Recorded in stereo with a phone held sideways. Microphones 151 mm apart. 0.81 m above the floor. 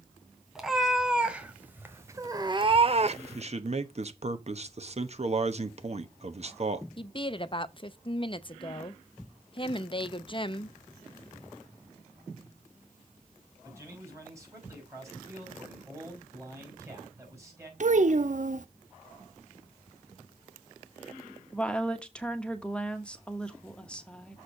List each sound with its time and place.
0.6 s a cat meowing: 5° right (ahead or behind), 1.7 m; by 3.4 s 45° right (ahead or behind), 0.6 m
3.4 s a man speaking: 45° right (ahead or behind), 1.0 m
7.0 s a woman speaking: 35° left (ahead or behind), 0.5 m
13.7 s a man speaking: 20° right (ahead or behind), 5.5 m
17.8 s a child speaking: 55° right (ahead or behind), 0.6 m
21.5 s a woman speaking: 5° left (ahead or behind), 1.2 m